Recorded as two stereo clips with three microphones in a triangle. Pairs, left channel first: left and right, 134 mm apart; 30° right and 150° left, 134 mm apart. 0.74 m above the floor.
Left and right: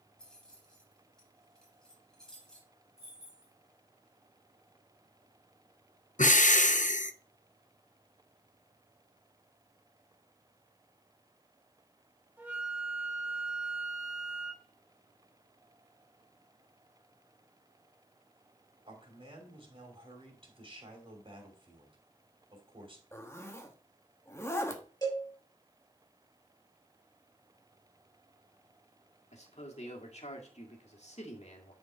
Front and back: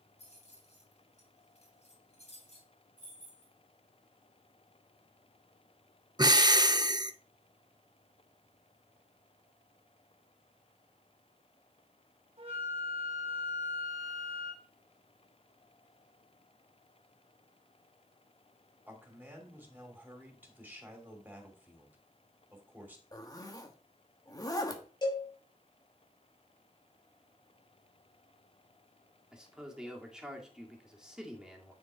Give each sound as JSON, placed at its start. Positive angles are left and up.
{"t": 0.2, "sound": "keys jangling", "azimuth_deg": 5, "distance_m": 3.0}
{"t": 3.0, "sound": "keys jangling", "azimuth_deg": -5, "distance_m": 7.0}
{"t": 6.2, "sound": "breathing", "azimuth_deg": 95, "distance_m": 0.5}
{"t": 12.4, "sound": "a flute", "azimuth_deg": -165, "distance_m": 2.0}
{"t": 18.9, "sound": "a man speaking", "azimuth_deg": -135, "distance_m": 3.0}
{"t": 23.1, "sound": "a zipper", "azimuth_deg": 25, "distance_m": 1.1}
{"t": 25.0, "sound": "a cowbell", "azimuth_deg": 25, "distance_m": 5.0}
{"t": 29.3, "sound": "a man speaking", "azimuth_deg": 65, "distance_m": 2.0}